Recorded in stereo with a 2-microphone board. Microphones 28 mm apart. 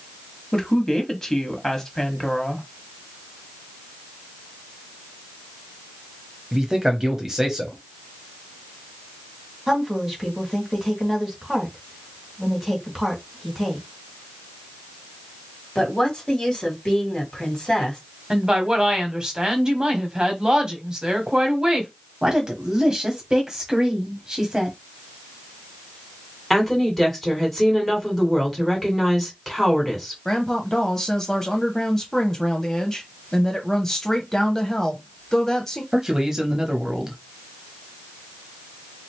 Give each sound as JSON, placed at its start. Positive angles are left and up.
{"t": 0.5, "sound": "a woman speaking", "side_deg": 20, "distance_m": 1.1}
{"t": 6.5, "sound": "a man speaking", "side_deg": -20, "distance_m": 0.9}
{"t": 9.7, "sound": "a woman speaking", "side_deg": -10, "distance_m": 2.0}
{"t": 15.8, "sound": "a woman speaking", "side_deg": 30, "distance_m": 1.9}
{"t": 18.3, "sound": "a woman speaking", "side_deg": -30, "distance_m": 1.2}
{"t": 22.2, "sound": "a woman speaking", "side_deg": -25, "distance_m": 1.2}
{"t": 26.5, "sound": "a woman speaking", "side_deg": 5, "distance_m": 2.0}
{"t": 30.2, "sound": "a woman speaking", "side_deg": 15, "distance_m": 1.0}
{"t": 35.9, "sound": "a man speaking", "side_deg": -15, "distance_m": 1.0}